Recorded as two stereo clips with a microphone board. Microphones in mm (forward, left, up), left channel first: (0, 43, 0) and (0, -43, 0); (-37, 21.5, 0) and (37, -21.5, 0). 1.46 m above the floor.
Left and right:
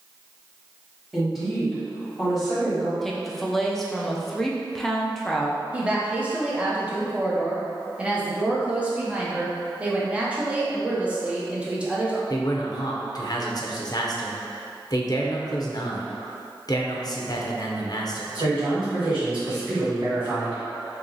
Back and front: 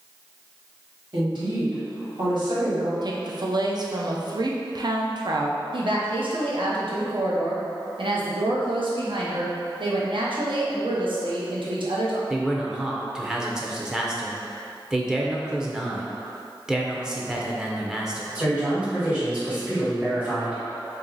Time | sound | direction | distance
1.1 | a woman speaking | straight ahead | 1.5 m
3.0 | a woman speaking | 5° left | 0.5 m
5.7 | a woman speaking | 15° right | 0.8 m
12.3 | a man speaking | 50° left | 0.6 m
18.4 | a man speaking | 100° right | 1.7 m